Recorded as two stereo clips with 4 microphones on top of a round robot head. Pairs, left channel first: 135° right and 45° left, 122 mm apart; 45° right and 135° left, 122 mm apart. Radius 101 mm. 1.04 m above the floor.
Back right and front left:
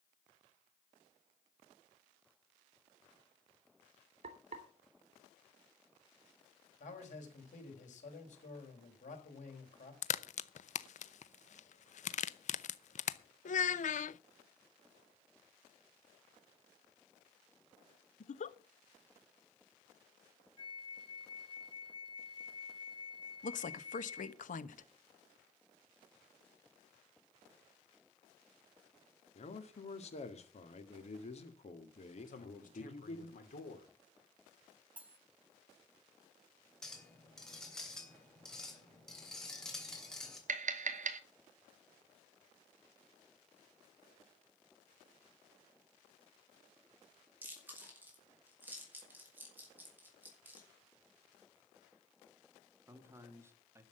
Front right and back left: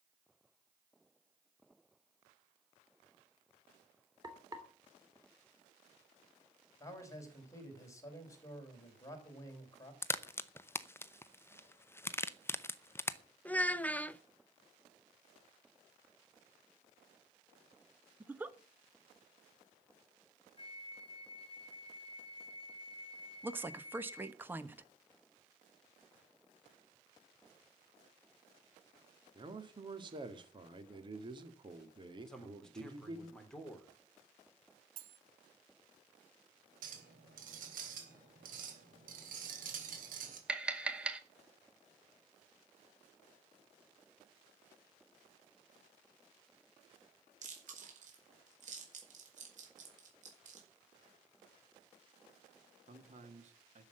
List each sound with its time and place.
4.2 s frying: 75° left, 2.5 m
6.8 s a man speaking: 110° right, 4 m
10.0 s a crack: 115° right, 0.8 m
13.4 s a child speaking: 120° right, 0.8 m
18.2 s a giggle: 150° right, 0.8 m
20.6 s a flute: 85° right, 1.1 m
23.4 s a woman speaking: 150° right, 1.1 m
29.4 s a man speaking: 170° right, 2 m
32.3 s a man speaking: 130° right, 3 m
35.0 s cutlery clinking: 125° left, 0.8 m
36.8 s a clink: 140° left, 3 m
40.5 s tapping: 55° left, 1.2 m
47.4 s chewing: 120° left, 5 m
52.9 s a man speaking: 115° left, 2 m